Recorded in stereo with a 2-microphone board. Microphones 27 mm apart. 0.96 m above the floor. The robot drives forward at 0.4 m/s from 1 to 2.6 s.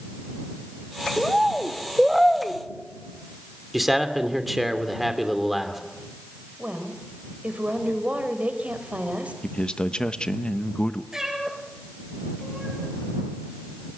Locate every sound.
1.2 s a bird: 5° right (ahead or behind), 1.8 m
3.7 s a man speaking: 5° right (ahead or behind), 3 m
6.6 s a woman speaking: 60° right (ahead or behind), 3.5 m
9.4 s a man speaking: 35° left (ahead or behind), 1.0 m
11.1 s a cat meowing: 15° right (ahead or behind), 4 m